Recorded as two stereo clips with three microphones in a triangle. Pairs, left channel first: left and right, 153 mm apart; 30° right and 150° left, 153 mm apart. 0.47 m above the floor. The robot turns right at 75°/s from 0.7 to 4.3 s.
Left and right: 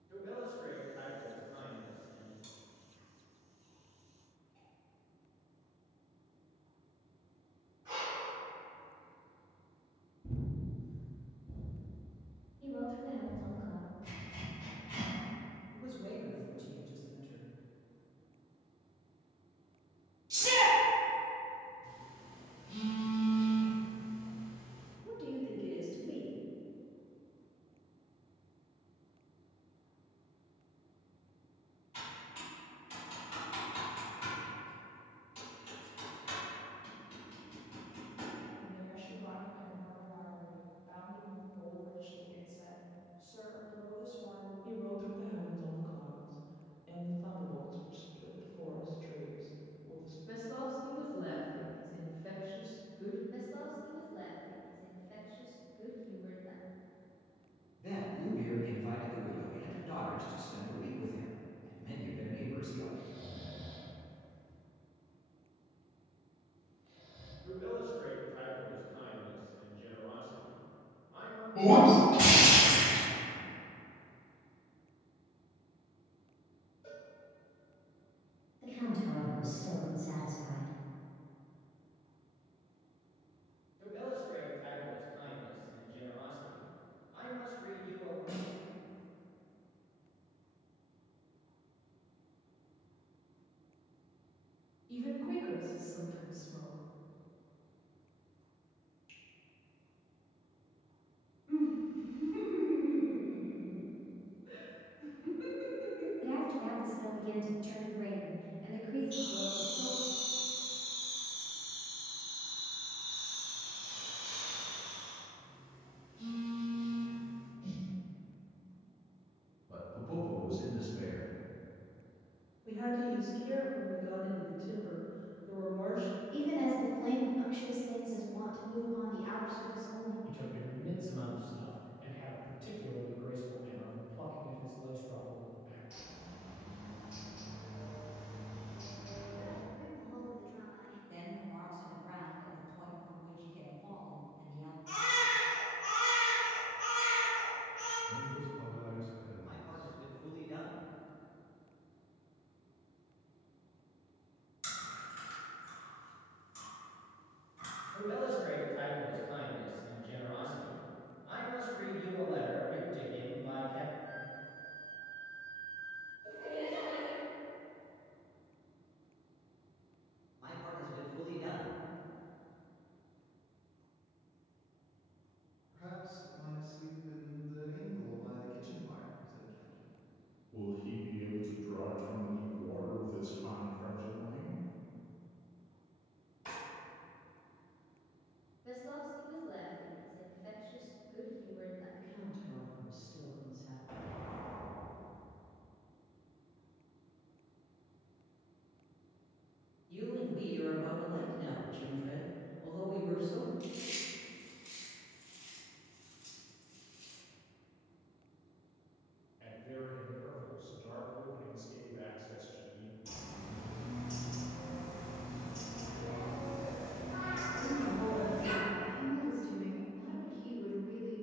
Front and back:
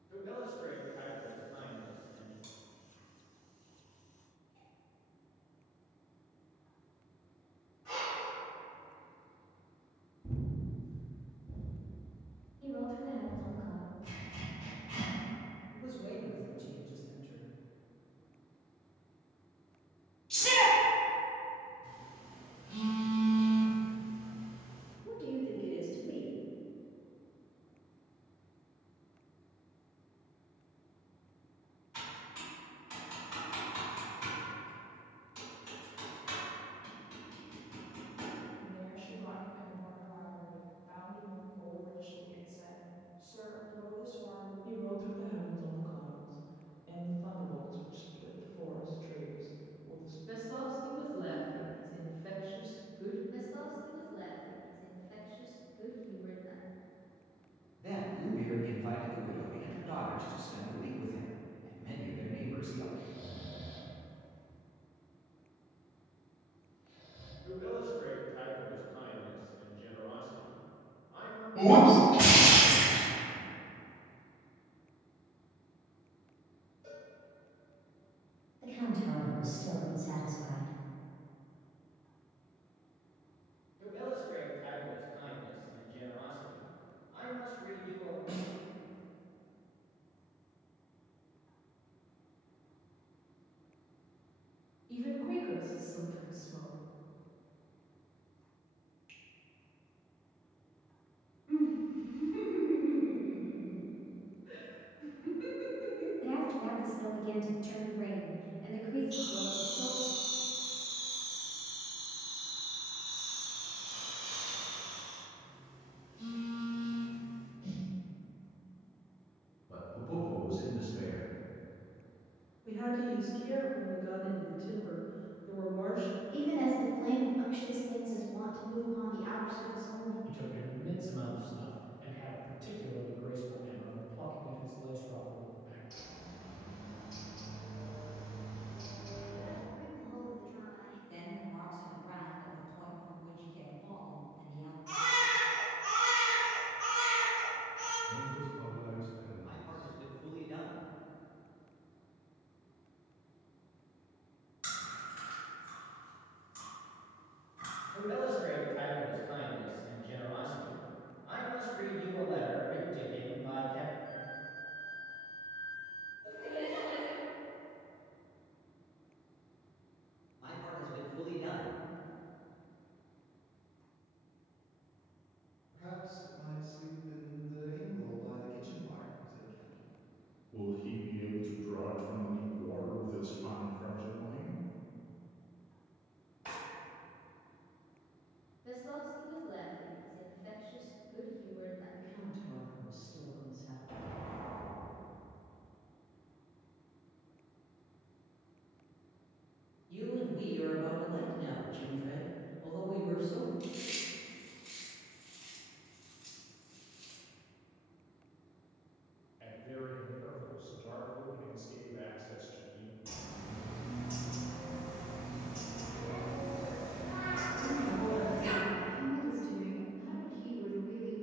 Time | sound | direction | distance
0.1 | a man speaking | 50° right | 1.1 m
2.4 | chewing | 135° right | 1.5 m
7.8 | breathing | 115° right | 1.1 m
10.2 | breathing | 55° left | 1.4 m
12.6 | a woman speaking | 70° left | 1.9 m
14.0 | a zipper | 130° left | 1.7 m
15.7 | a man speaking | straight ahead | 1.1 m
20.3 | a shout | 110° right | 0.7 m
21.8 | a phone buzzing | 75° left | 1.6 m
25.1 | a woman speaking | straight ahead | 0.7 m
31.9 | typing on a keyboard | 60° left | 1.8 m
38.6 | a woman speaking | 70° left | 2.0 m
44.6 | a woman speaking | 175° left | 0.7 m
50.3 | a woman speaking | 80° left | 0.7 m
53.3 | a woman speaking | 20° left | 1.5 m
57.8 | a man speaking | 90° left | 1.5 m
63.0 | snoring | 80° left | 1.6 m
67.4 | a man speaking | 45° right | 0.8 m
71.5 | breaking glass | 65° left | 1.5 m
76.8 | a cowbell | 135° left | 0.8 m
78.6 | a woman speaking | 95° left | 1.7 m
83.8 | a man speaking | 120° left | 1.5 m
88.3 | a snare drum | 25° left | 1.0 m
94.9 | a woman speaking | 60° left | 1.5 m
99.1 | a finger snap | 75° left | 0.9 m
101.5 | laughter | 65° left | 1.9 m
106.2 | a woman speaking | 70° right | 0.9 m
109.1 | laughter | 60° left | 1.7 m
115.3 | a phone buzzing | 120° left | 1.0 m
117.6 | a snare drum | 105° left | 1.2 m
119.7 | a man speaking | 45° right | 1.1 m
122.6 | a woman speaking | 105° right | 1.2 m
126.3 | a woman speaking | 80° left | 1.3 m
130.2 | a man speaking | 110° left | 1.6 m
135.9 | a bird | 15° right | 0.7 m
139.7 | a woman speaking | 150° left | 1.1 m
141.1 | a woman speaking | 25° right | 0.9 m
144.9 | a baby crying | 95° left | 1.0 m
148.1 | a man speaking | 100° left | 1.3 m
149.4 | a man speaking | 80° left | 0.9 m
154.6 | chewing | 75° left | 1.4 m
157.9 | a man speaking | 65° left | 1.7 m
164.0 | a flute | 80° right | 0.8 m
166.2 | laughter | 130° left | 1.7 m
170.4 | a man speaking | 40° right | 0.9 m
175.7 | a man speaking | 5° right | 1.6 m
180.5 | a man speaking | 95° right | 0.9 m
186.4 | a drawer | 70° left | 1.5 m
188.6 | a woman speaking | 135° left | 1.3 m
191.9 | a woman speaking | 170° left | 0.8 m
193.9 | an explosion | 15° left | 0.6 m
199.9 | a woman speaking | 170° left | 1.1 m
203.6 | chewing | 55° left | 0.6 m
209.4 | a man speaking | 45° left | 1.4 m
213.1 | a bird | 50° left | 0.8 m
217.6 | a woman speaking | 135° left | 1.5 m